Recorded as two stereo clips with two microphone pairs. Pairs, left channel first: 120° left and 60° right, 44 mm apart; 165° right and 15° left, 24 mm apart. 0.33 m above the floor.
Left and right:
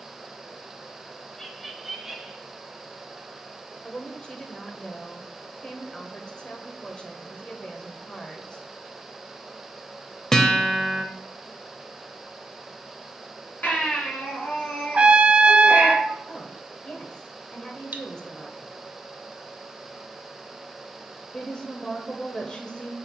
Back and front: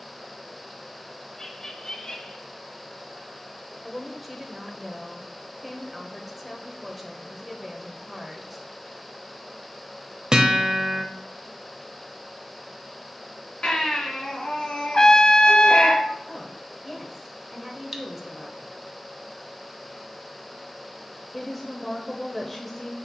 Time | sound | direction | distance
1.4 | laughter | straight behind | 0.9 m
3.8 | a woman speaking | 100° left | 1.1 m
10.3 | a guitar | 50° left | 0.8 m
13.6 | a baby crying | 150° left | 2.5 m
14.9 | a trumpet | 120° right | 0.6 m
16.3 | a woman speaking | 85° left | 1.3 m
17.9 | cutlery clinking | 65° right | 0.8 m
21.3 | a woman speaking | 110° left | 1.0 m